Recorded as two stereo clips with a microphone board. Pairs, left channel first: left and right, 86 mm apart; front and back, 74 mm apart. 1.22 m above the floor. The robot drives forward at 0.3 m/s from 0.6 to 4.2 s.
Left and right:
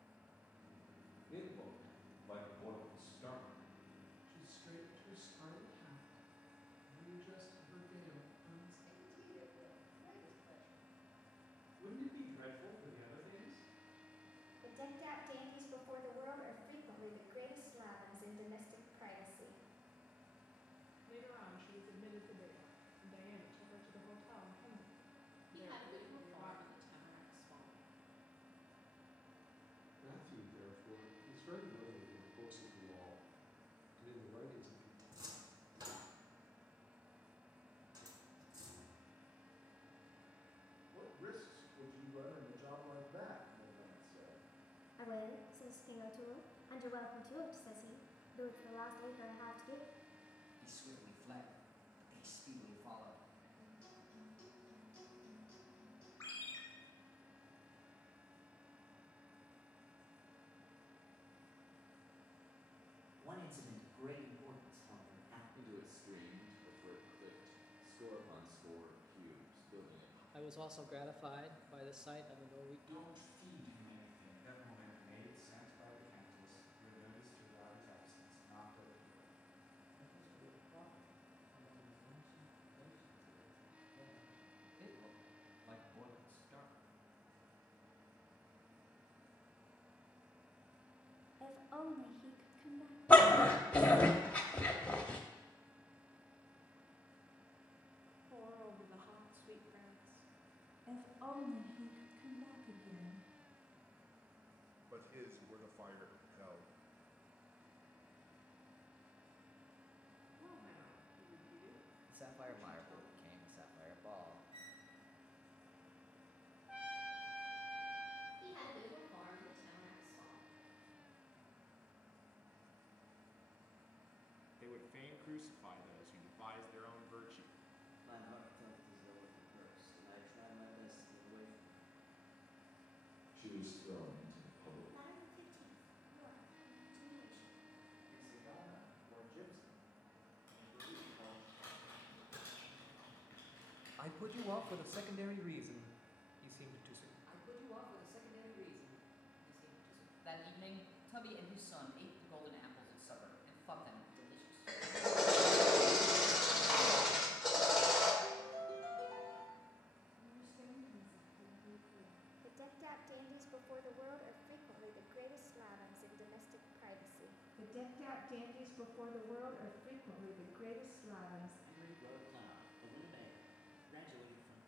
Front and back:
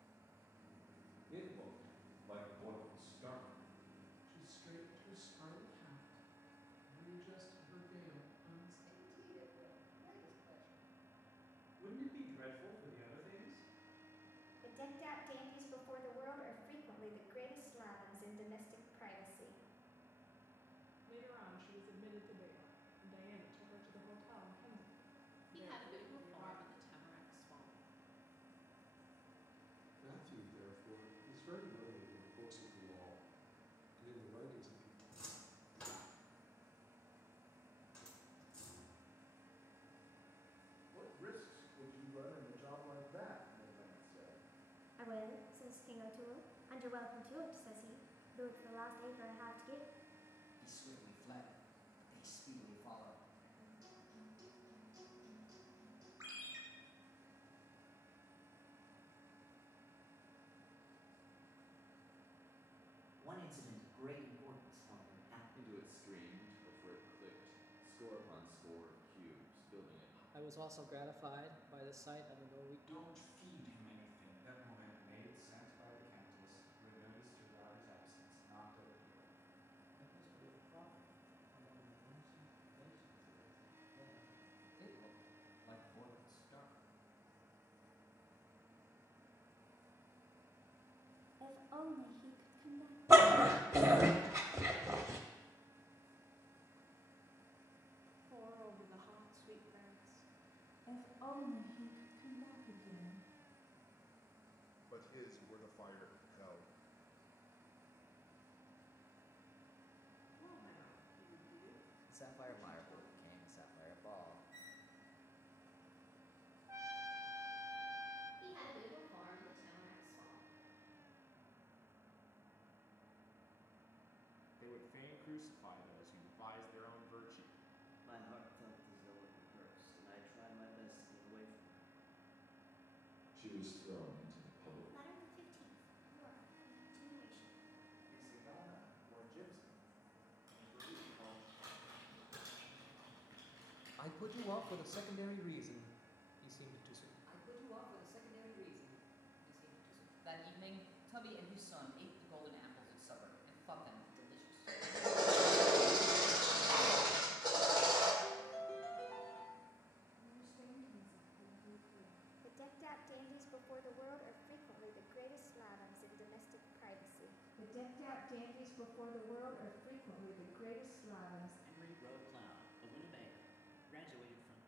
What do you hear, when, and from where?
1.3 s a man speaking: 155° left, 1.6 m; by 3.5 s 160° left, 2 m
4.3 s a woman speaking: 160° right, 4.5 m
8.9 s a woman speaking: 165° left, 1.8 m
11.8 s a man speaking: 140° right, 3 m
14.6 s a woman speaking: 65° right, 1.9 m
21.1 s a woman speaking: 175° left, 0.9 m
25.5 s a woman speaking: 90° right, 1.1 m
30.0 s a man speaking: 160° right, 1.8 m
35.0 s a cupboard door: 75° right, 1.8 m
40.9 s a man speaking: 115° right, 2 m
45.0 s a woman speaking: 130° left, 0.9 m
50.6 s a man speaking: 35° right, 1.8 m
53.6 s a guitar: 165° left, 4 m
56.2 s a ringtone: 150° left, 1.5 m
63.2 s a man speaking: 150° right, 3.5 m
65.5 s a man speaking: 115° right, 0.8 m
70.3 s a man speaking: 170° right, 0.6 m
72.9 s a man speaking: 80° right, 4 m
74.4 s a man speaking: 175° left, 3 m
80.0 s a man speaking: 155° left, 2.5 m
84.8 s a man speaking: 25° right, 1.1 m
91.4 s a woman speaking: 175° right, 0.9 m
93.1 s a dog barking: 160° left, 0.9 m
98.3 s a woman speaking: 150° right, 1.0 m
100.9 s a woman speaking: 25° right, 1.5 m
104.9 s a man speaking: 30° right, 0.7 m
110.4 s a woman speaking: 30° right, 2 m
112.1 s a man speaking: 25° right, 0.7 m
114.5 s a squeak: 85° right, 3.5 m
116.7 s a trumpet: 165° right, 0.7 m
118.4 s a woman speaking: 175° left, 1.9 m
124.6 s a man speaking: 5° right, 0.8 m
128.1 s a man speaking: 110° right, 1.0 m
133.3 s a man speaking: 155° left, 4 m
134.9 s a woman speaking: 80° right, 2 m
138.1 s a man speaking: 155° right, 3 m
140.5 s typing on a keyboard: 155° left, 3.5 m
144.0 s a man speaking: 25° right, 0.7 m
147.3 s a man speaking: 150° right, 1.9 m
150.2 s a man speaking: 160° left, 1.4 m
154.7 s a drill: 175° right, 1.3 m
158.2 s a piano: 70° right, 2 m
160.2 s a woman speaking: 20° right, 1.3 m
162.4 s a woman speaking: 45° right, 0.7 m
167.6 s a woman speaking: 10° right, 1.0 m
171.7 s a man speaking: 85° right, 1.4 m